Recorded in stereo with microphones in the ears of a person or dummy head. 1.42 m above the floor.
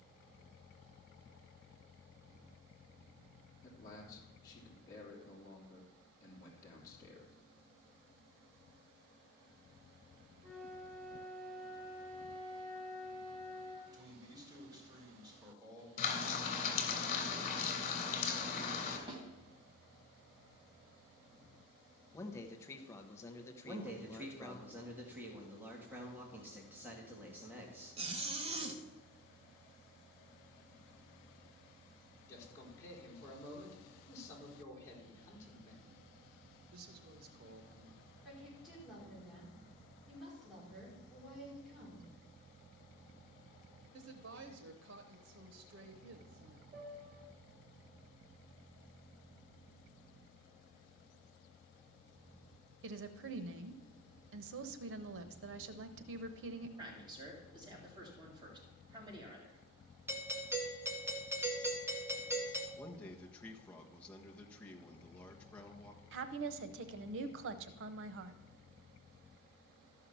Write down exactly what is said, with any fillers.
At last, she could bear it no longer and went downstairs. Between these two extremes are all... One day the tree frog was under the tree. One day the tree frog was under the tree when the large brown walking stick decided to lay some eggs. Just compare him for a moment with some of your heavy hunting men. This is what is called... Frederick did love her then. He must love her, or why had he come? His advisor caught some stray hints, you know. It is a pretty name, and so sweet on the lips that I should like to be repeating it. Rhyming, sir. Let's have the first one first. How many are there? One day the tree frog was under the tree when the large brown walk... Happiness had taken a new clutch upon my heart.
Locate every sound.
3.6 s a man speaking: 25° left (ahead or behind), 2.5 m
10.4 s a flute: 5° left (ahead or behind), 6.5 m
13.9 s a man speaking: 15° right (ahead or behind), 5 m
16.0 s frying: 45° left (ahead or behind), 3 m
19.1 s a snare drum: 25° right (ahead or behind), 2.5 m
22.1 s a man speaking: 20° left (ahead or behind), 1.1 m
23.6 s a man speaking: 5° right (ahead or behind), 1.9 m
28.0 s a zipper: 30° right (ahead or behind), 1.2 m
32.3 s a man speaking: 20° left (ahead or behind), 5 m
36.7 s a man speaking: 50° right (ahead or behind), 1.9 m
38.2 s a woman speaking: 5° left (ahead or behind), 5 m
43.9 s a woman speaking: 80° right, 1.0 m
46.7 s a piano: 45° right (ahead or behind), 1.5 m
52.8 s a woman speaking: 75° right (ahead or behind), 1.0 m
56.8 s a man speaking: 20° right (ahead or behind), 3 m
60.1 s a doorbell: 5° right (ahead or behind), 1.8 m
62.8 s a man speaking: 15° left (ahead or behind), 1.6 m
66.1 s a woman speaking: 75° right (ahead or behind), 0.8 m